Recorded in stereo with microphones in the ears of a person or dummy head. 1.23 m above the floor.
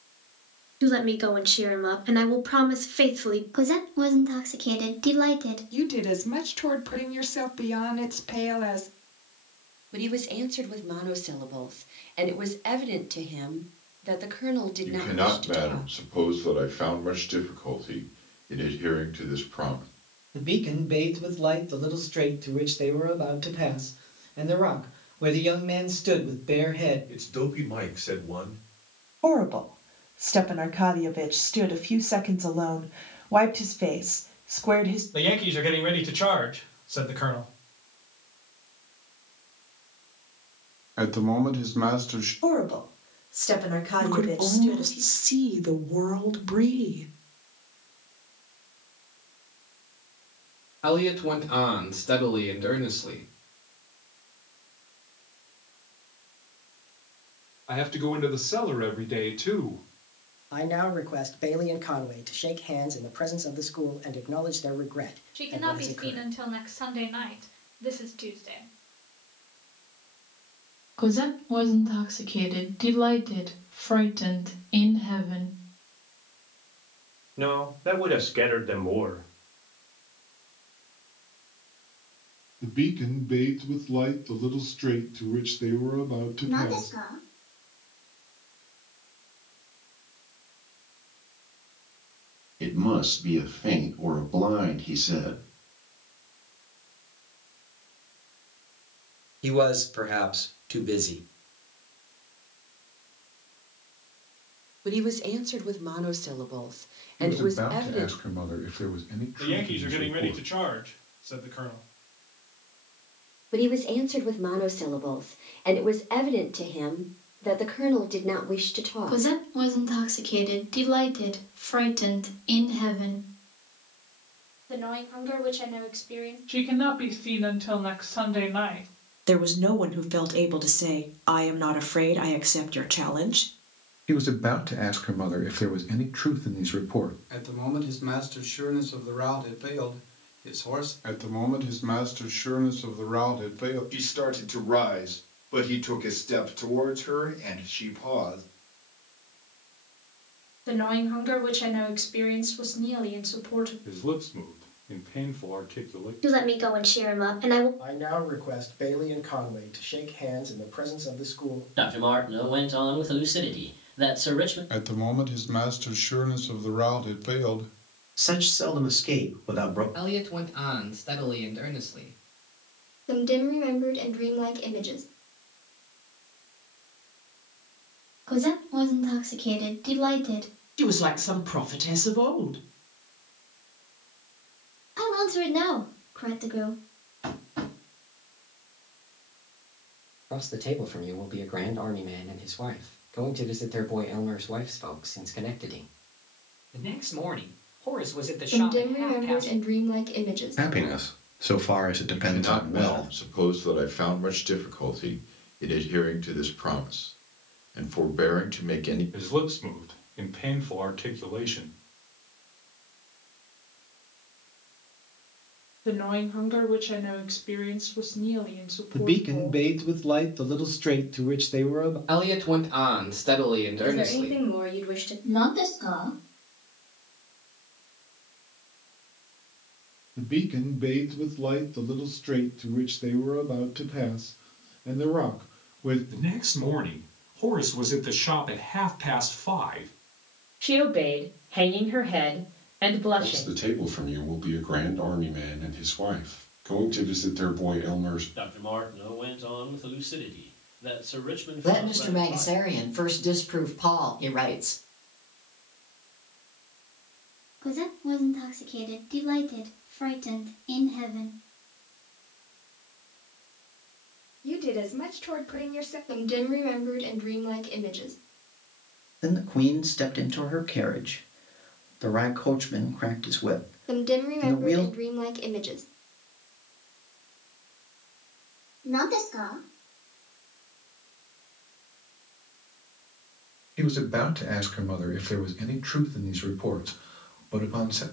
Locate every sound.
0.8 s a woman speaking: 55° right (ahead or behind), 0.6 m
3.5 s a woman speaking: 65° right (ahead or behind), 0.5 m
5.7 s a woman speaking: 35° left (ahead or behind), 0.8 m
9.9 s a woman speaking: 50° right (ahead or behind), 0.7 m
14.8 s a man speaking: centre (ahead or behind), 1.7 m
20.3 s a man speaking: 50° right (ahead or behind), 0.9 m
27.1 s a man speaking: 45° left (ahead or behind), 2.5 m
29.2 s a woman speaking: 15° right (ahead or behind), 0.5 m
35.1 s a man speaking: 25° left (ahead or behind), 2.0 m
41.0 s a man speaking: 15° right (ahead or behind), 0.6 m
42.4 s a woman speaking: 65° left (ahead or behind), 1.7 m
44.0 s a woman speaking: 65° right (ahead or behind), 0.6 m
50.8 s a man speaking: 55° left (ahead or behind), 1.2 m
57.7 s a man speaking: 25° left (ahead or behind), 1.8 m
60.5 s a man speaking: 75° left (ahead or behind), 0.7 m
65.3 s a woman speaking: 45° right (ahead or behind), 0.9 m
71.0 s a woman speaking: 20° left (ahead or behind), 1.3 m
77.4 s a man speaking: 30° right (ahead or behind), 1.0 m
82.6 s a man speaking: 30° left (ahead or behind), 2.5 m
86.4 s a woman speaking: 60° left (ahead or behind), 1.2 m
92.6 s a man speaking: 30° right (ahead or behind), 1.4 m
99.4 s a man speaking: 45° right (ahead or behind), 0.9 m
104.8 s a woman speaking: 20° right (ahead or behind), 0.5 m
107.2 s a man speaking: 40° left (ahead or behind), 1.9 m
109.4 s a man speaking: 35° left (ahead or behind), 1.9 m
113.5 s a woman speaking: 10° left (ahead or behind), 1.5 m
119.1 s a woman speaking: 80° left, 1.5 m
124.7 s a woman speaking: 15° right (ahead or behind), 2 m
126.5 s a woman speaking: 5° right (ahead or behind), 1.3 m
129.3 s a woman speaking: 60° right (ahead or behind), 0.5 m
134.1 s a man speaking: 10° left (ahead or behind), 0.7 m
137.3 s a man speaking: 75° left (ahead or behind), 1.2 m
141.0 s a man speaking: 15° left (ahead or behind), 1.0 m
143.9 s a man speaking: 45° left (ahead or behind), 1.7 m
150.7 s a woman speaking: 60° left (ahead or behind), 1.6 m
153.8 s a man speaking: 65° left (ahead or behind), 0.8 m
156.2 s a woman speaking: 75° right (ahead or behind), 0.7 m
157.8 s a man speaking: 45° left (ahead or behind), 1.5 m
161.8 s a man speaking: 60° right (ahead or behind), 0.9 m
164.7 s a man speaking: 35° left (ahead or behind), 0.6 m
168.2 s a man speaking: centre (ahead or behind), 1.7 m
169.9 s a man speaking: 10° left (ahead or behind), 2 m
173.1 s a woman speaking: 65° left (ahead or behind), 1.2 m
178.3 s a woman speaking: 25° right (ahead or behind), 1.5 m
180.8 s a woman speaking: 60° left (ahead or behind), 1.1 m
185.0 s a woman speaking: 35° left (ahead or behind), 1.9 m
187.2 s tapping: 25° right (ahead or behind), 1.1 m
190.3 s a man speaking: 20° left (ahead or behind), 1.3 m
196.7 s a man speaking: 10° left (ahead or behind), 1.2 m
198.5 s a woman speaking: 70° left (ahead or behind), 1.6 m
200.6 s a man speaking: 40° left (ahead or behind), 0.6 m
202.1 s a man speaking: 80° left, 0.9 m
209.1 s a man speaking: 5° right (ahead or behind), 1.8 m
215.8 s a woman speaking: 50° left (ahead or behind), 1.2 m
218.9 s a man speaking: 5° left (ahead or behind), 0.5 m
222.1 s a man speaking: 30° right (ahead or behind), 1.3 m
223.8 s a woman speaking: 65° left (ahead or behind), 1.3 m
225.2 s a woman speaking: 15° left (ahead or behind), 1.8 m
230.2 s a man speaking: 5° right (ahead or behind), 0.6 m
236.1 s a man speaking: 75° right (ahead or behind), 1.0 m
240.6 s a woman speaking: 10° right (ahead or behind), 0.7 m
243.2 s a man speaking: 25° right (ahead or behind), 1.3 m
248.3 s a man speaking: 40° left (ahead or behind), 2.5 m
251.6 s a woman speaking: 55° left (ahead or behind), 1.9 m
257.6 s a woman speaking: 40° left (ahead or behind), 2.5 m
264.4 s a woman speaking: 50° left (ahead or behind), 1.4 m
266.1 s a woman speaking: 70° left (ahead or behind), 1.7 m
269.2 s a man speaking: 55° left (ahead or behind), 0.8 m
273.9 s a woman speaking: 5° left (ahead or behind), 0.5 m
278.8 s a woman speaking: 50° left (ahead or behind), 1.9 m
283.8 s a man speaking: 5° right (ahead or behind), 2 m